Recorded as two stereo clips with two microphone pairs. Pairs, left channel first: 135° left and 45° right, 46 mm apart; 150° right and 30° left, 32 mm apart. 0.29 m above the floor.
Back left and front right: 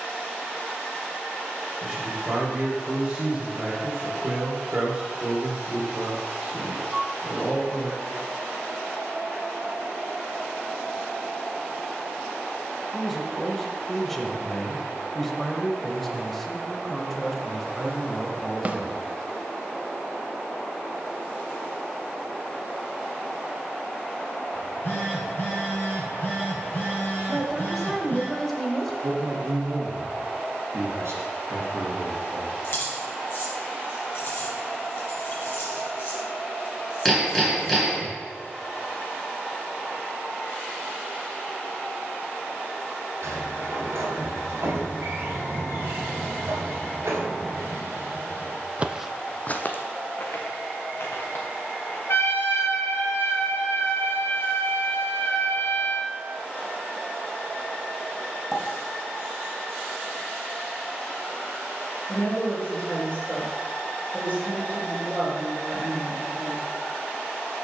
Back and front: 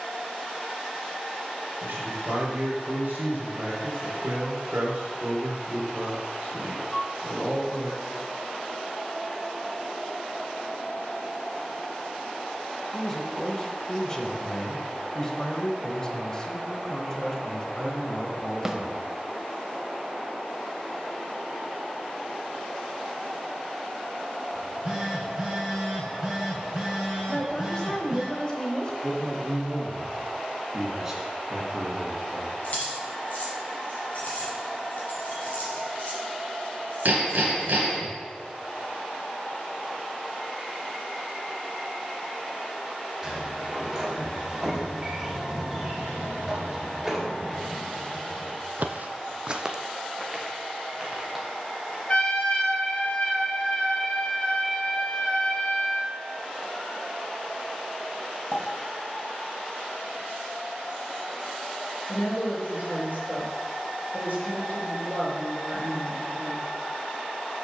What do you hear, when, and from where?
1.8 s a man speaking: 20° left, 3 m
6.9 s a flute: 110° right, 0.8 m
12.9 s a man speaking: 145° right, 1.0 m
18.6 s a snare drum: 35° right, 0.8 m
24.6 s a phone buzzing: 105° left, 3.5 m
27.3 s a woman speaking: 145° right, 1.1 m
29.0 s a man speaking: 50° right, 2.5 m
32.6 s keys jangling: 165° left, 3 m
37.0 s hammering: 50° left, 3 m
43.2 s a sliding door: 45° right, 2.5 m
48.8 s footsteps: 15° left, 0.5 m; by 52.0 s 120° left, 2.5 m
52.1 s a trumpet: 150° left, 1.2 m
58.5 s a pop: 135° right, 1.9 m
62.1 s a woman speaking: 175° right, 4 m